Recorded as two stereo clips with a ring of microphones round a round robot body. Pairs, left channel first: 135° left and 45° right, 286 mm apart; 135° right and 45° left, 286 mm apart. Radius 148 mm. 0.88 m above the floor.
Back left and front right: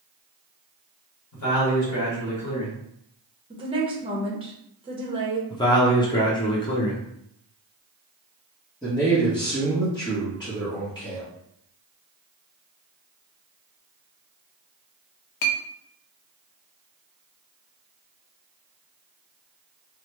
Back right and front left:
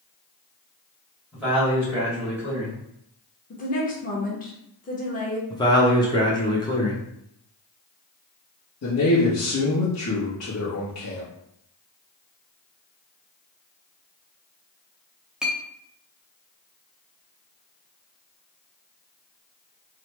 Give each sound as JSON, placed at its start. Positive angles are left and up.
{"t": 1.3, "sound": "a man speaking", "azimuth_deg": 130, "distance_m": 1.7}
{"t": 3.5, "sound": "a woman speaking", "azimuth_deg": -100, "distance_m": 1.0}
{"t": 5.5, "sound": "a man speaking", "azimuth_deg": 180, "distance_m": 0.7}
{"t": 8.8, "sound": "a man speaking", "azimuth_deg": -150, "distance_m": 1.0}
{"t": 15.4, "sound": "a clink", "azimuth_deg": 130, "distance_m": 0.6}